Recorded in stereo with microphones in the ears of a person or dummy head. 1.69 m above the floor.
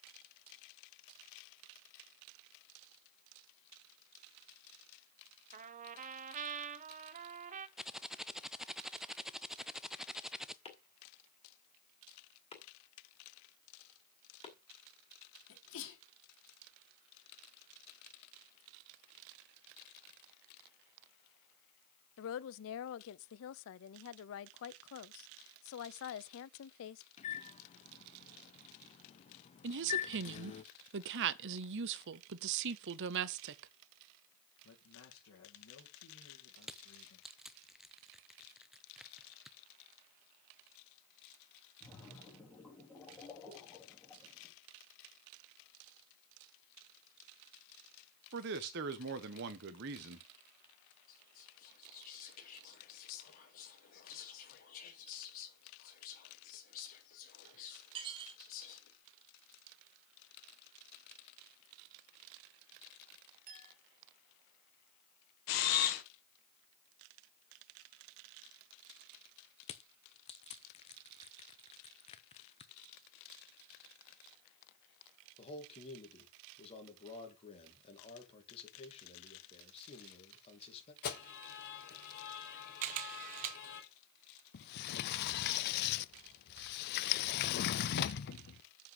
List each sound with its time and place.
5.5 s a trumpet: 40° right (ahead or behind), 0.8 m
7.8 s typing on a keyboard: centre (ahead or behind), 0.5 m
10.7 s chopping: 25° left (ahead or behind), 2 m
15.5 s a sneeze: 75° left (ahead or behind), 3 m
22.2 s a woman speaking: 70° left (ahead or behind), 0.6 m
27.2 s a microwave: 30° left (ahead or behind), 0.5 m
29.6 s a woman speaking: 65° right (ahead or behind), 0.7 m
34.6 s a man speaking: 80° left, 2.5 m
36.6 s crushing: centre (ahead or behind), 0.6 m
41.8 s a splash: 15° left (ahead or behind), 3.5 m
48.3 s a man speaking: 50° right (ahead or behind), 0.9 m
51.1 s whispering: 45° left (ahead or behind), 3.5 m
58.0 s dishes clattering: 30° right (ahead or behind), 1.3 m
63.5 s a clink: 35° right (ahead or behind), 2 m
65.5 s a camera shutter: 45° left (ahead or behind), 0.8 m
69.6 s crushing: 25° left (ahead or behind), 0.7 m
75.4 s a man speaking: 35° left (ahead or behind), 2.5 m
81.0 s an alarm: 55° left (ahead or behind), 4 m
82.8 s a camera shutter: 40° right (ahead or behind), 0.6 m
84.5 s a sliding door: 55° left (ahead or behind), 0.6 m